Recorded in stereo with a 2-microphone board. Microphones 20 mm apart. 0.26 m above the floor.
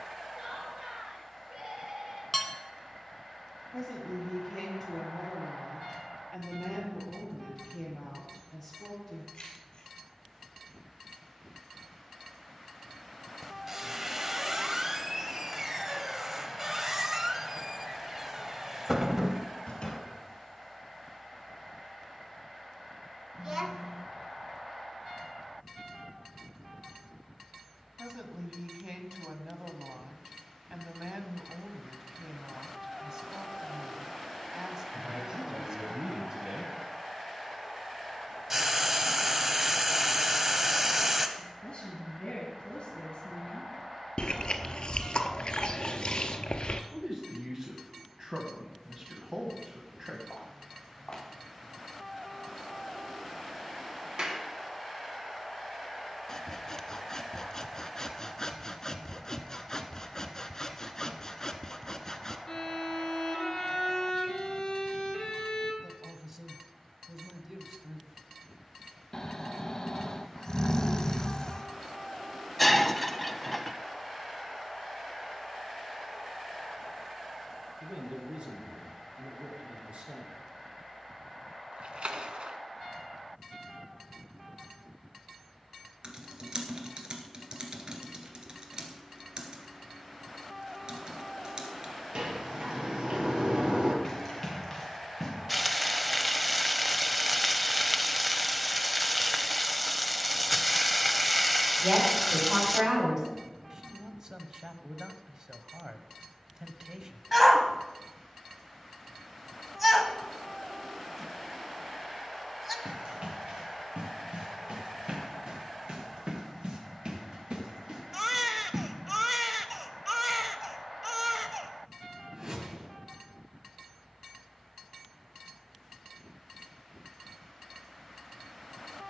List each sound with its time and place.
0.3 s laughter: 70° right (ahead or behind), 7 m; by 2.2 s 50° right (ahead or behind), 6.5 m
2.3 s dishes clattering: centre (ahead or behind), 1.3 m
3.7 s a woman speaking: centre (ahead or behind), 6.5 m
9.3 s keys jangling: 45° left (ahead or behind), 4 m
13.4 s a squeak: 20° right (ahead or behind), 0.6 m
19.7 s a door slam: 50° left (ahead or behind), 4 m
23.4 s a child speaking: 30° right (ahead or behind), 1.1 m
28.0 s a woman speaking: 30° right (ahead or behind), 1.8 m
34.9 s a man speaking: 30° right (ahead or behind), 5.5 m
38.5 s frying: 20° right (ahead or behind), 1.0 m
41.4 s a woman speaking: 50° left (ahead or behind), 3.5 m
44.2 s chewing: 55° left (ahead or behind), 0.8 m
46.9 s a man speaking: 35° right (ahead or behind), 1.6 m
50.3 s footsteps: 40° left (ahead or behind), 6 m; by 53.8 s 10° left (ahead or behind), 8 m
54.2 s a clap: 45° right (ahead or behind), 2.5 m
56.3 s sawing: 30° left (ahead or behind), 0.9 m
62.5 s a violin: 25° left (ahead or behind), 2.0 m
65.8 s a man speaking: 20° right (ahead or behind), 1.1 m
69.1 s snoring: 35° left (ahead or behind), 0.7 m
72.6 s breaking glass: 5° left (ahead or behind), 0.6 m
77.8 s a man speaking: 70° right (ahead or behind), 4 m
81.7 s a splash: 70° right (ahead or behind), 1.0 m
86.0 s typing on a keyboard: 45° right (ahead or behind), 1.6 m
92.2 s a sliding door: 60° right (ahead or behind), 2.5 m
94.0 s running footsteps: 5° left (ahead or behind), 4.5 m; by 95.3 s centre (ahead or behind), 4.5 m
95.5 s frying: 5° left (ahead or behind), 0.5 m
101.8 s a woman speaking: 40° right (ahead or behind), 6.5 m
103.7 s a man speaking: 35° right (ahead or behind), 1.1 m
107.3 s a shout: 5° right (ahead or behind), 1.5 m
112.8 s running footsteps: 85° right, 4 m; by 118.9 s 50° right (ahead or behind), 6.5 m
118.1 s a baby crying: 10° right (ahead or behind), 0.6 m
122.3 s a whoosh: 30° right (ahead or behind), 6 m